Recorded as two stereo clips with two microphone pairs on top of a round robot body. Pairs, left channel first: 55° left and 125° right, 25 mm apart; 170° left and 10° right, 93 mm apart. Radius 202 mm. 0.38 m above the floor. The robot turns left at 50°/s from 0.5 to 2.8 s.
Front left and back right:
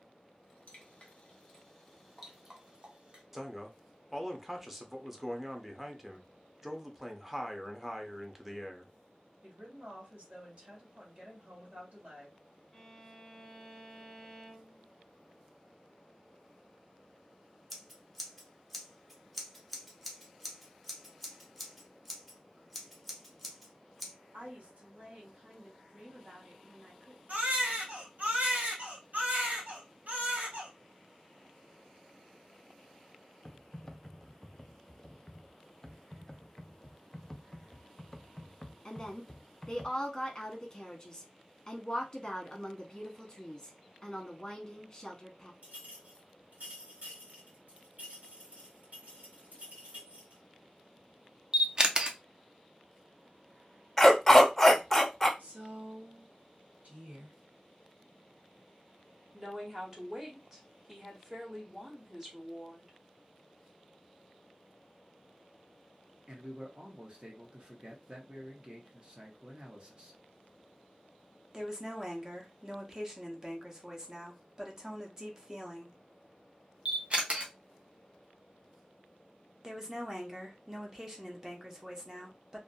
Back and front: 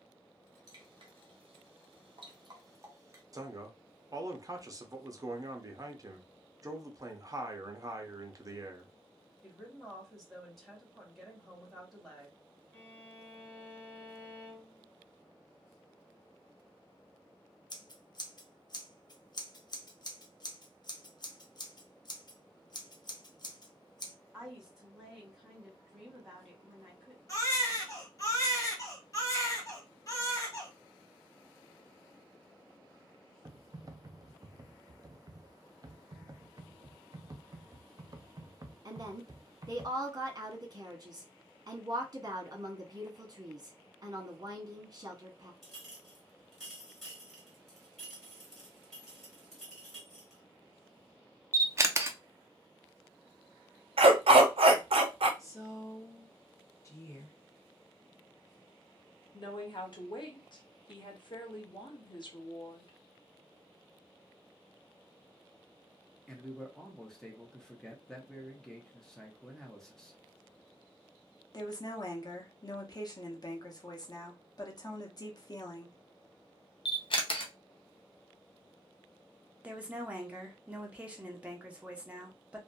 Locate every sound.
0.7 s dripping: 35° left, 0.9 m; by 3.2 s 70° right, 0.9 m
3.3 s a man speaking: 40° right, 0.9 m
9.4 s a woman speaking: 105° right, 1.9 m
12.7 s a violin: 110° left, 1.7 m
17.7 s scissors: 140° left, 0.7 m
24.3 s a woman speaking: 95° right, 1.9 m
27.3 s a baby crying: 140° right, 1.4 m
33.5 s typing on a keyboard: straight ahead, 0.6 m
38.9 s a woman speaking: 5° left, 1.2 m
45.6 s a clink: 105° right, 1.5 m
51.5 s a camera shutter: 65° right, 0.7 m
54.0 s a dog barking: 30° right, 0.7 m
55.4 s a woman speaking: 140° right, 1.5 m
59.3 s a woman speaking: 160° left, 1.3 m
66.3 s a man speaking: 115° right, 1.1 m
71.5 s a woman speaking: 160° left, 1.1 m
76.8 s a camera shutter: 170° right, 0.8 m
79.6 s a woman speaking: 65° right, 1.0 m